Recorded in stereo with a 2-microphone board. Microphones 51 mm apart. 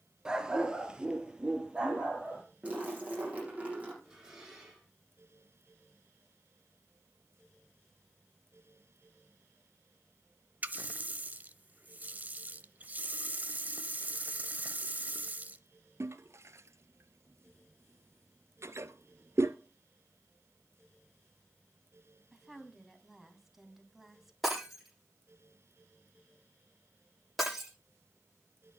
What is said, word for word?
Found it at last, and a glass.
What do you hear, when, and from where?
0.2 s a dog barking: 15° right (ahead or behind), 1.5 m; by 2.4 s 20° right (ahead or behind), 3 m
2.6 s a splash: 25° right (ahead or behind), 9 m
4.0 s dishes clattering: 15° right (ahead or behind), 10 m
10.6 s a running tap: 35° right (ahead or behind), 0.9 m
16.0 s a toilet flushing: 60° right (ahead or behind), 0.8 m
22.3 s a woman speaking: 5° right (ahead or behind), 2 m
24.4 s breaking glass: centre (ahead or behind), 9 m